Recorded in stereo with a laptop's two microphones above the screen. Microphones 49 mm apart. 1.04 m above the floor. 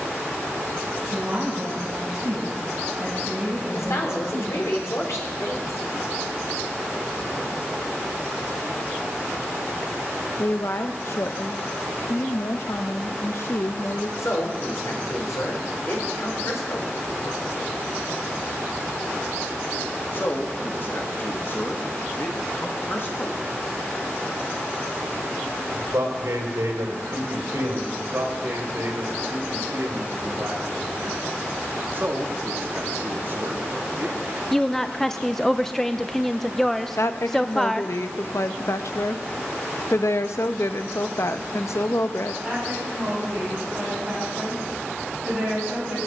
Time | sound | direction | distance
1.1 | a woman speaking | 10° right (ahead or behind) | 9 m
3.7 | a woman speaking | 80° left | 3.5 m
10.4 | a woman speaking | 60° left (ahead or behind) | 0.5 m
14.2 | a man speaking | 80° left | 4 m
20.1 | a man speaking | 45° left (ahead or behind) | 1.8 m
25.7 | a man speaking | 85° right | 3 m
27.9 | a man speaking | 50° right (ahead or behind) | 4 m
31.9 | a man speaking | 45° right (ahead or behind) | 1.9 m
34.5 | a woman speaking | 10° left (ahead or behind) | 0.5 m
37.0 | a woman speaking | 70° left (ahead or behind) | 0.8 m
42.4 | a woman speaking | 5° left (ahead or behind) | 8 m